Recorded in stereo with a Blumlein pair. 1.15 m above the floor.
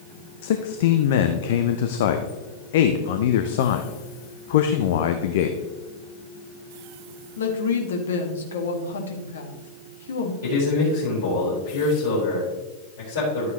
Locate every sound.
0.4 s a man speaking: 55° left, 0.8 m
7.4 s a woman speaking: 65° left, 1.9 m
10.4 s a man speaking: 65° left, 4.5 m